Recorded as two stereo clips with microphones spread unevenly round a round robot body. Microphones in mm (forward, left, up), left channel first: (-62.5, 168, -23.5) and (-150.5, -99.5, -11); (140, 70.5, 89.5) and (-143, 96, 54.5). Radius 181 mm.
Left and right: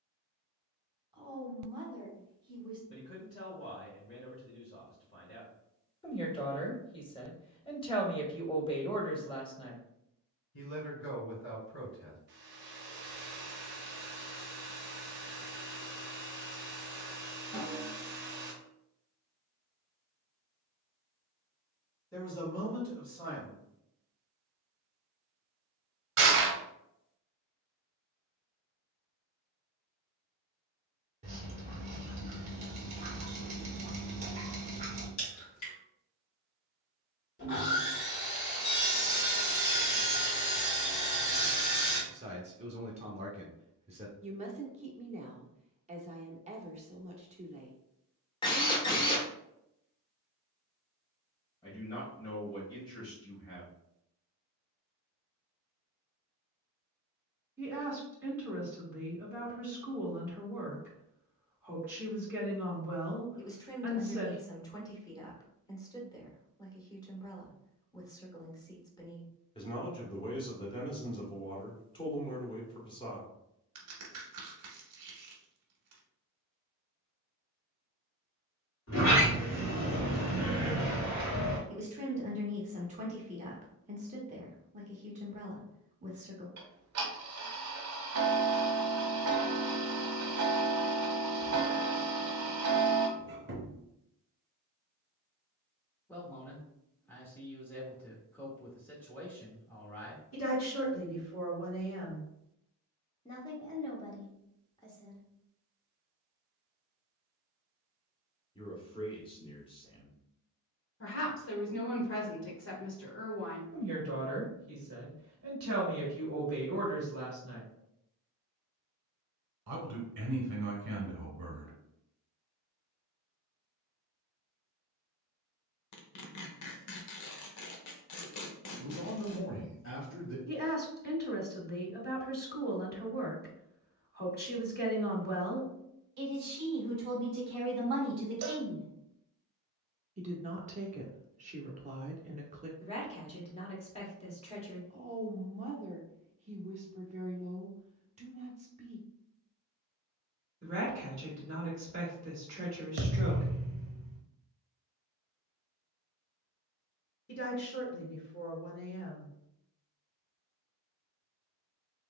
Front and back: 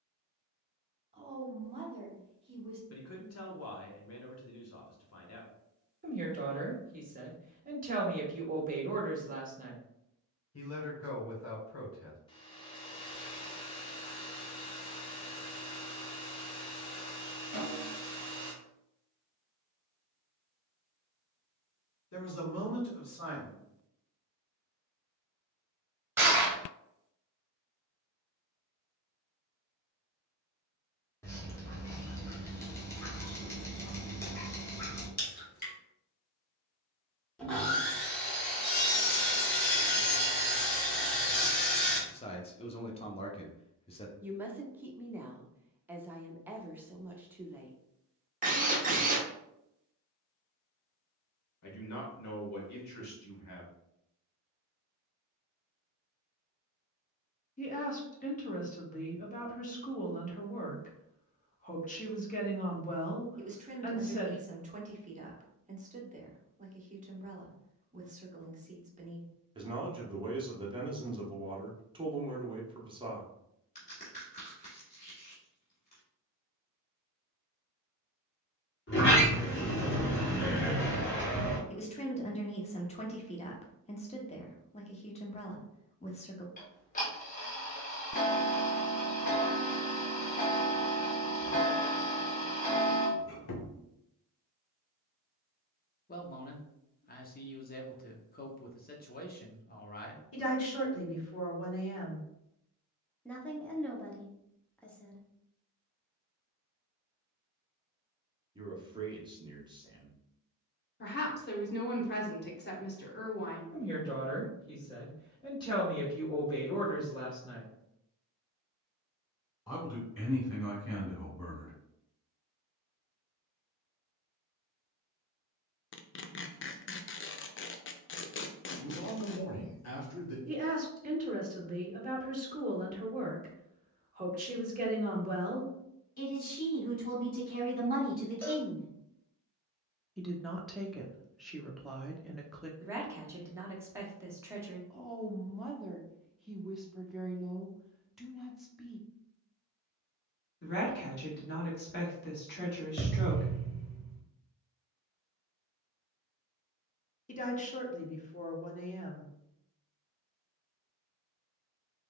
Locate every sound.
1.1 s a woman speaking: 170° right, 1.4 m
2.9 s a man speaking: 5° left, 1.3 m
6.0 s a woman speaking: 135° left, 1.6 m
10.5 s a man speaking: 30° left, 2 m
12.3 s a hair dryer: 75° right, 0.7 m
17.5 s a snare drum: 10° right, 2.5 m
22.1 s a man speaking: 10° right, 2 m
26.2 s crushing: 115° right, 1.1 m
31.2 s dripping: 85° right, 1.3 m
35.2 s a crack: 50° left, 1.8 m
37.4 s sawing: 90° left, 1.6 m
42.1 s a man speaking: 65° right, 0.7 m
44.2 s a woman speaking: 130° right, 0.8 m
48.4 s a drill: 135° left, 1.2 m
51.6 s a man speaking: 5° right, 1.7 m
57.6 s a woman speaking: 30° right, 1.2 m
63.4 s a woman speaking: 140° left, 1.4 m
69.5 s a man speaking: 125° left, 1.3 m
73.8 s a crack: 75° right, 1.2 m
78.9 s a sliding door: 40° left, 2 m
81.7 s a woman speaking: 65° right, 0.8 m
86.6 s ticking: 70° right, 0.8 m
93.2 s a squeak: 50° right, 0.6 m
96.1 s a man speaking: 5° left, 0.9 m
100.3 s a woman speaking: 15° left, 2 m
103.2 s a woman speaking: 95° left, 1.2 m
108.5 s a man speaking: 125° left, 1.2 m
111.0 s a woman speaking: 45° left, 1.4 m
113.7 s a woman speaking: 80° right, 1.4 m
119.7 s a man speaking: 85° right, 1.9 m
125.9 s tearing paper: 45° left, 0.6 m
128.8 s a man speaking: 20° left, 1.9 m
130.5 s a woman speaking: 120° left, 1.6 m
136.2 s a man speaking: 60° right, 1.7 m
138.4 s a cowbell: 90° right, 0.6 m
140.2 s a woman speaking: 115° right, 0.8 m
142.8 s a woman speaking: 115° left, 1.4 m
144.9 s a woman speaking: 115° right, 0.9 m
150.6 s a woman speaking: 50° right, 1.5 m
153.0 s a thud: 75° right, 0.5 m
157.3 s a woman speaking: 55° left, 1.1 m